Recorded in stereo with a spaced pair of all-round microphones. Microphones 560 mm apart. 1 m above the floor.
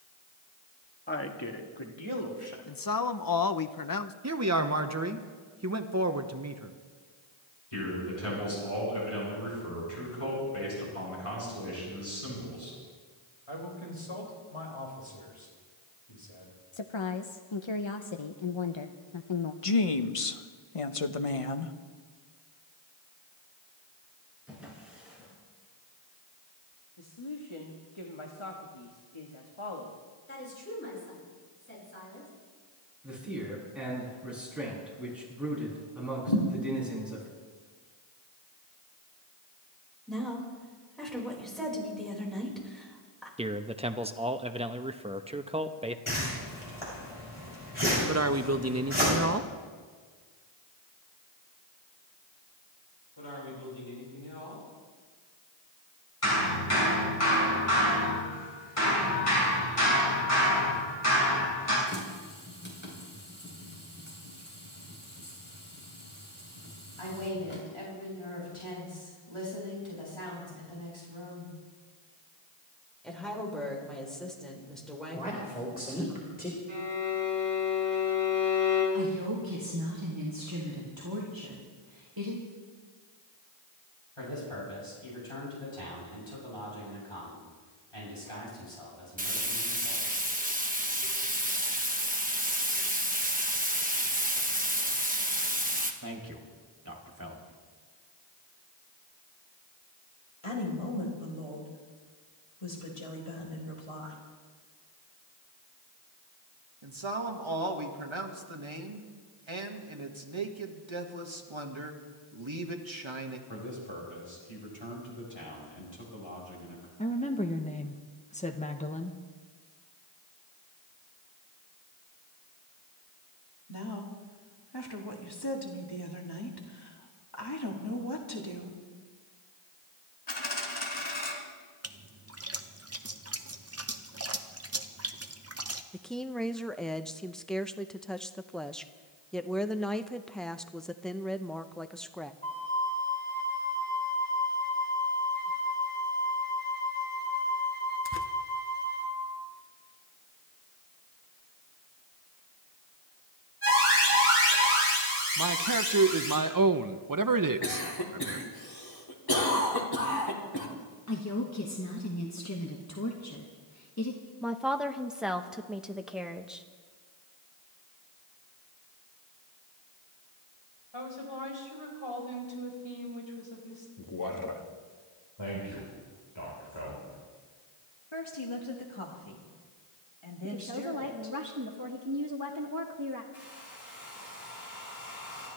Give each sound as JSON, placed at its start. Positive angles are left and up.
{"t": 1.1, "sound": "a man speaking", "side_deg": 15, "distance_m": 1.3}
{"t": 2.7, "sound": "a man speaking", "side_deg": 40, "distance_m": 0.6}
{"t": 4.2, "sound": "a man speaking", "side_deg": -30, "distance_m": 0.9}
{"t": 7.7, "sound": "a man speaking", "side_deg": 75, "distance_m": 9.0}
{"t": 13.5, "sound": "a man speaking", "side_deg": 55, "distance_m": 4.5}
{"t": 16.7, "sound": "a woman speaking", "side_deg": 55, "distance_m": 0.7}
{"t": 19.6, "sound": "a woman speaking", "side_deg": 70, "distance_m": 0.9}
{"t": 24.5, "sound": "a drawer", "side_deg": 0, "distance_m": 6.0}
{"t": 27.0, "sound": "a man speaking", "side_deg": 60, "distance_m": 1.4}
{"t": 30.3, "sound": "a woman speaking", "side_deg": 20, "distance_m": 6.0}
{"t": 33.0, "sound": "a man speaking", "side_deg": 0, "distance_m": 7.0}
{"t": 36.3, "sound": "a thud", "side_deg": 75, "distance_m": 4.5}
{"t": 40.1, "sound": "a woman speaking", "side_deg": 0, "distance_m": 5.0}
{"t": 43.4, "sound": "a man speaking", "side_deg": -10, "distance_m": 0.7}
{"t": 46.1, "sound": "a whoosh", "side_deg": 55, "distance_m": 6.0}
{"t": 48.1, "sound": "a man speaking", "side_deg": -25, "distance_m": 0.8}
{"t": 53.2, "sound": "a man speaking", "side_deg": 50, "distance_m": 5.5}
{"t": 56.2, "sound": "hammering", "side_deg": 70, "distance_m": 6.0}
{"t": 61.9, "sound": "a running tap", "side_deg": 20, "distance_m": 3.5}
{"t": 67.0, "sound": "a woman speaking", "side_deg": 60, "distance_m": 5.5}
{"t": 73.0, "sound": "a woman speaking", "side_deg": 0, "distance_m": 3.5}
{"t": 75.2, "sound": "a man speaking", "side_deg": 15, "distance_m": 4.0}
{"t": 76.7, "sound": "a violin", "side_deg": -20, "distance_m": 6.5}
{"t": 78.9, "sound": "a woman speaking", "side_deg": -40, "distance_m": 3.0}
{"t": 84.2, "sound": "a man speaking", "side_deg": 65, "distance_m": 8.0}
{"t": 89.2, "sound": "frying", "side_deg": -15, "distance_m": 1.3}
{"t": 96.0, "sound": "a man speaking", "side_deg": -30, "distance_m": 2.0}
{"t": 100.4, "sound": "a woman speaking", "side_deg": 65, "distance_m": 4.0}
{"t": 106.8, "sound": "a man speaking", "side_deg": -55, "distance_m": 1.6}
{"t": 113.5, "sound": "a man speaking", "side_deg": 50, "distance_m": 4.0}
{"t": 117.0, "sound": "a woman speaking", "side_deg": 15, "distance_m": 0.8}
{"t": 123.7, "sound": "a woman speaking", "side_deg": 45, "distance_m": 2.0}
{"t": 130.3, "sound": "a dropped coin", "side_deg": 45, "distance_m": 2.5}
{"t": 131.8, "sound": "a splash", "side_deg": -25, "distance_m": 0.8}
{"t": 135.9, "sound": "a woman speaking", "side_deg": 0, "distance_m": 0.6}
{"t": 142.4, "sound": "a flute", "side_deg": 55, "distance_m": 3.0}
{"t": 148.1, "sound": "tearing paper", "side_deg": 25, "distance_m": 0.8}
{"t": 153.6, "sound": "an alarm", "side_deg": 20, "distance_m": 9.0}
{"t": 155.4, "sound": "a man speaking", "side_deg": -35, "distance_m": 0.6}
{"t": 157.6, "sound": "a cough", "side_deg": 40, "distance_m": 3.0}
{"t": 161.1, "sound": "a woman speaking", "side_deg": 30, "distance_m": 1.4}
{"t": 164.4, "sound": "a woman speaking", "side_deg": 0, "distance_m": 0.8}
{"t": 170.9, "sound": "a woman speaking", "side_deg": 55, "distance_m": 4.0}
{"t": 174.0, "sound": "a man speaking", "side_deg": 35, "distance_m": 1.6}
{"t": 175.4, "sound": "a man speaking", "side_deg": 50, "distance_m": 4.0}
{"t": 178.1, "sound": "a woman speaking", "side_deg": 55, "distance_m": 1.5}
{"t": 180.4, "sound": "a woman speaking", "side_deg": -35, "distance_m": 1.5}
{"t": 183.3, "sound": "a hair dryer", "side_deg": 25, "distance_m": 9.5}